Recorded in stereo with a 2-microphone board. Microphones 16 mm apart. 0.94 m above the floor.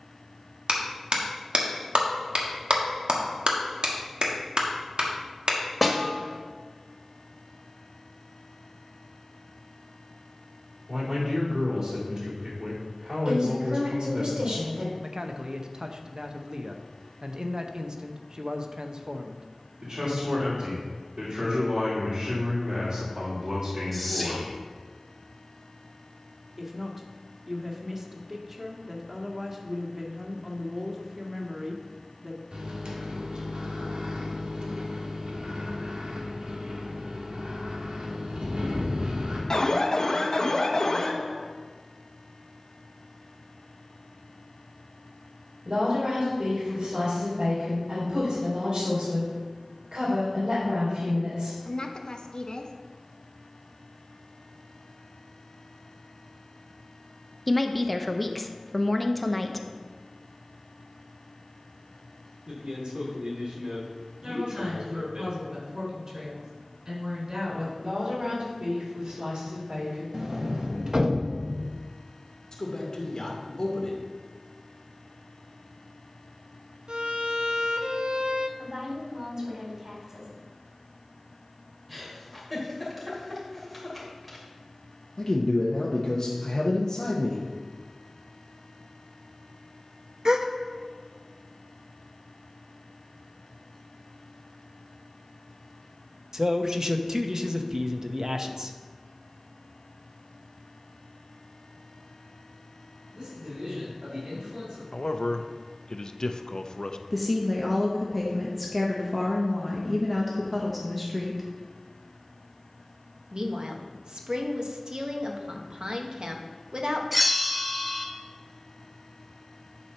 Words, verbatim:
Why, my dear girl, said Mister Pickwick, how I almost come of that... It is a current superstition that... Mechanically it touched that of Leah, and in that instant she was transformed. The chests were empty, their treasure lying in a shivering mass upon the blood-stained floor. If not, you have missed a picture that otherwise would have been hung on the walls of your memory that... Lard a round of beef with slices of bacon and put it in a large saucepan. Cover and let brown a few minutes. I'm not the best eater. He might be there for weeks, from morning till night. Again, spoke in the addition of several times we were puzzled at the forking trails, and were in doubt whether... Lard a round of beef with slices of bacon. Let's go back to the yacht and open it. Abiding loans for heavy taxes. I can do it now because I have it inside me. So she shook two dishes of peas into the ashes. This is the vision of the influence of... However, it is difficult for us... The seed lay all over the pavement, scattered far and wide, even out to the puddles in the street. Meanwhile, spring was stealing upon Pine Camp without...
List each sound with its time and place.
0.7 s a clap: 80° right, 1.5 m
5.8 s a snare drum: 10° right (ahead or behind), 1.6 m
10.9 s a man speaking: 50° right (ahead or behind), 3 m
13.2 s a woman speaking: 80° right, 3 m
15.0 s a man speaking: 50° right (ahead or behind), 0.7 m
19.8 s a man speaking: 60° right (ahead or behind), 2.5 m
23.9 s whispering: centre (ahead or behind), 1.8 m
26.6 s a woman speaking: 25° right (ahead or behind), 1.5 m
32.5 s a microwave: 75° right (ahead or behind), 1.4 m
39.5 s an alarm: 40° left (ahead or behind), 0.9 m
45.6 s a woman speaking: 85° right, 3.5 m
51.6 s a woman speaking: 60° left (ahead or behind), 0.9 m
57.5 s a woman speaking: 5° left (ahead or behind), 0.6 m
62.5 s a man speaking: 80° right, 3 m
64.2 s a woman speaking: 40° right (ahead or behind), 4.5 m
67.8 s a woman speaking: 70° right (ahead or behind), 3.5 m
70.1 s a sliding door: 45° right (ahead or behind), 1.1 m
72.5 s a man speaking: 40° left (ahead or behind), 2.5 m
76.9 s a violin: 75° right (ahead or behind), 0.7 m
78.6 s a woman speaking: 40° right (ahead or behind), 3.5 m
81.9 s a giggle: centre (ahead or behind), 2.5 m
85.2 s a man speaking: 45° left (ahead or behind), 1.0 m
90.2 s a gasp: 40° right (ahead or behind), 0.7 m
96.3 s a man speaking: 40° right (ahead or behind), 0.8 m
103.1 s a man speaking: 80° right, 4 m
104.9 s a man speaking: 50° left (ahead or behind), 0.6 m
107.1 s a woman speaking: centre (ahead or behind), 1.0 m
113.3 s a woman speaking: 55° right (ahead or behind), 1.2 m
117.1 s a bell: 5° right (ahead or behind), 1.0 m